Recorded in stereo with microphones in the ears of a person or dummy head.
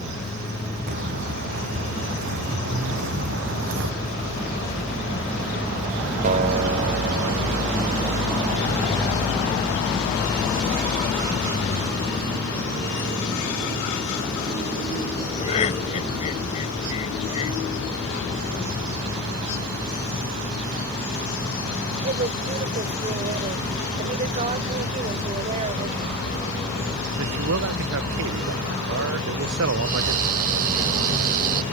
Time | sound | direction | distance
0.9 | footsteps | 55° right (ahead or behind) | ?
6.2 | a guitar | 45° right (ahead or behind) | ?
15.3 | laughter | 35° left (ahead or behind) | ?
22.0 | a woman speaking | 40° right (ahead or behind) | ?
27.2 | a man speaking | 65° right (ahead or behind) | ?
29.8 | a drill | 50° right (ahead or behind) | ?